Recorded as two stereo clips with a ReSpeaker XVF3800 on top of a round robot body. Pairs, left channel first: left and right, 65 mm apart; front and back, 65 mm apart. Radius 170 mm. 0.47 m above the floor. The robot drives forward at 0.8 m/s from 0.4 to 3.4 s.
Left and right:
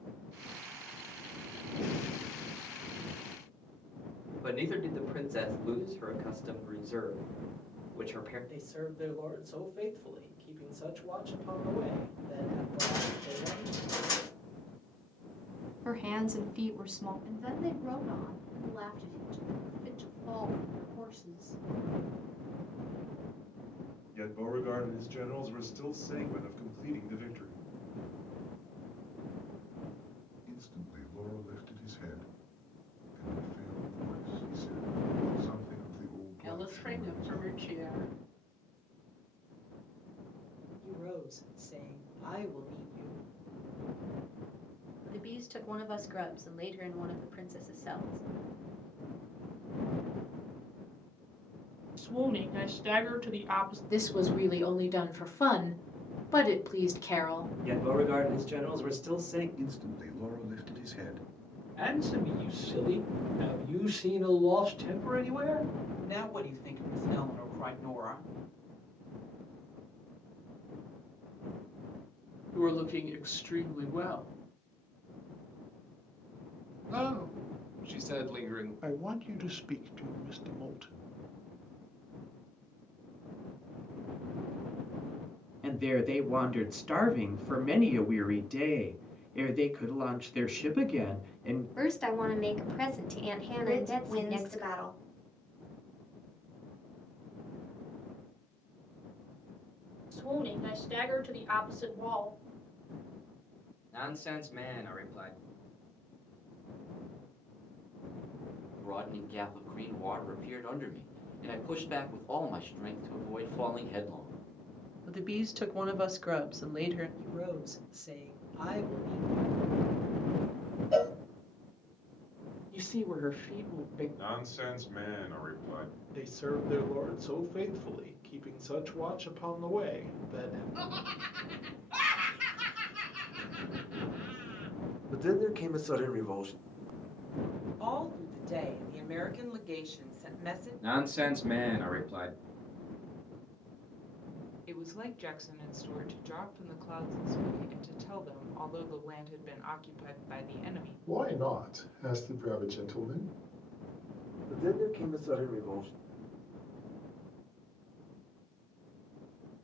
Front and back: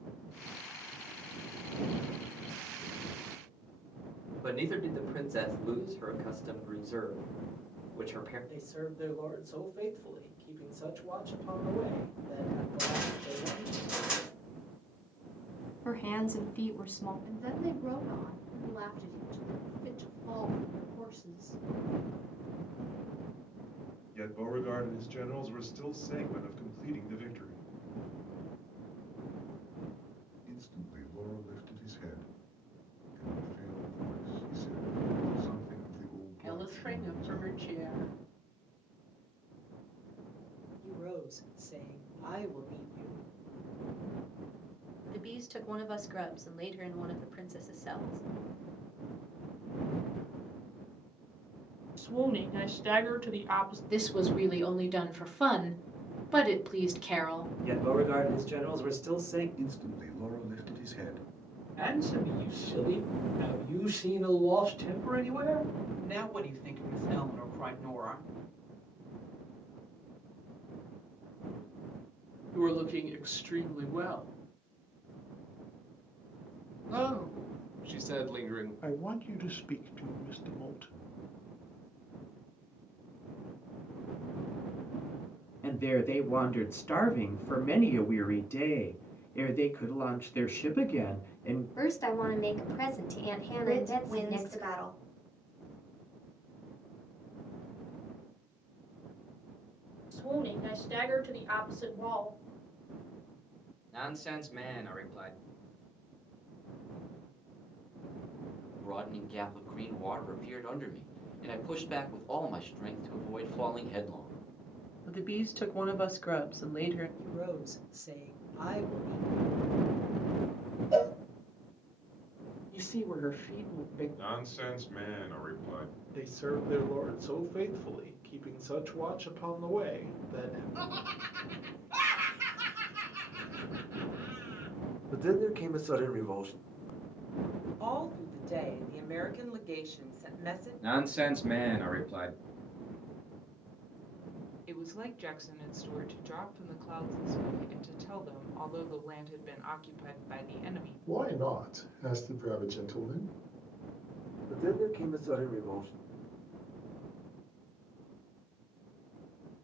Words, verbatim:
But neither did the princess lose her accustomed reserve, which her parents. They served their lord so faithfully, keeping such watch upon the way, that at the last they went. Her hands and feet were small. And then they rode on and laughed at each other, fit to fall from their horses. Yet Beauregard and his generals were still sanguine of completing the victory. Instantly, Laurel lifted his head, and in a failed voice, he said something of the old. Ella sprang up from her chair. He rose, saying, "I will eat you." The bees took one of us grubs and laid her in one of the princess's cells. Swooning, I staggered to the opposite. This was really only done for fun, but it pleased Carol. Yet Beauregard and his generals were still saying. Instantly, Laurel lifted his head. Answer me, you silly. Have you seen a lost temper anywhere? Now what do you think of Miss Eleanor? Cried Nora. You are looking extremely well. Oh, she said, lingering. I want you to speak to Mister Moulton. And there they wandered starving for many a weary day, ere they could launch their ship again. And first I want to make a present to Aunt Hannah and Betsy wins next the battle. Swooning, I staggered to the opposite wall. Nonsense, man, I replied. A broadening gap of green water appeared under me, and I pushed back with all my strength to avoid falling headlong. But the bees took one of us grubs and laid her. He rose, saying, "I will eat you." You see where her feet would be. Nonsense, man, I replied. They served their lord so faithfully, keeping such watch upon the way, that. But then there came a sudden revulsion. All through the day, the American legation sent messages. Nonsense, man, I replied. It was like Jackson and Stuart to drop from the clouds this way and to tell them, although the land had been occupied by the enemy. Why not? Asked the brave gentleman. But then there came a sudden revulsion.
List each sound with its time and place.
4.4 s a man speaking: 160° left, 1.8 m
8.5 s a man speaking: straight behind, 1.6 m
12.8 s a cupboard door: 100° left, 1.0 m
15.8 s a woman speaking: 30° right, 0.9 m
17.2 s a woman speaking: 160° right, 2.5 m
24.1 s a man speaking: 70° left, 1.5 m
30.5 s a man speaking: 150° left, 2 m
36.4 s a woman speaking: 160° left, 2.5 m
40.8 s a woman speaking: 170° left, 1.4 m
45.0 s a woman speaking: 105° left, 1.0 m
52.0 s a woman speaking: 145° right, 1.1 m
53.9 s a woman speaking: 100° left, 1.2 m
57.6 s a man speaking: 155° right, 1.6 m
59.6 s a man speaking: 160° right, 1.3 m
61.8 s a man speaking: straight behind, 2.5 m
66.0 s a woman speaking: 115° left, 1.6 m
72.5 s a woman speaking: 130° left, 0.9 m
76.9 s a man speaking: 140° right, 1.0 m
78.8 s a man speaking: 15° right, 0.8 m
85.6 s a woman speaking: 5° left, 1.4 m
91.8 s a woman speaking: 10° left, 1.1 m
93.6 s a woman speaking: 170° left, 2 m
100.1 s a woman speaking: 165° left, 2.5 m
103.9 s a man speaking: 85° left, 1.2 m
108.7 s a man speaking: 65° left, 1.0 m
115.1 s a woman speaking: 15° right, 0.7 m
117.2 s a woman speaking: 170° right, 1.2 m
120.9 s a cowbell: 175° right, 1.8 m
122.7 s a woman speaking: 35° left, 0.8 m
124.2 s a man speaking: 65° left, 1.2 m
126.2 s a man speaking: 155° left, 0.9 m
130.8 s laughter: 155° right, 1.6 m
135.1 s a man speaking: 160° left, 0.8 m
137.8 s a woman speaking: 175° right, 1.3 m
140.8 s a man speaking: 135° right, 1.4 m
144.7 s a woman speaking: 145° left, 1.1 m
151.1 s a man speaking: 175° right, 2.5 m
154.5 s a man speaking: 160° right, 1.9 m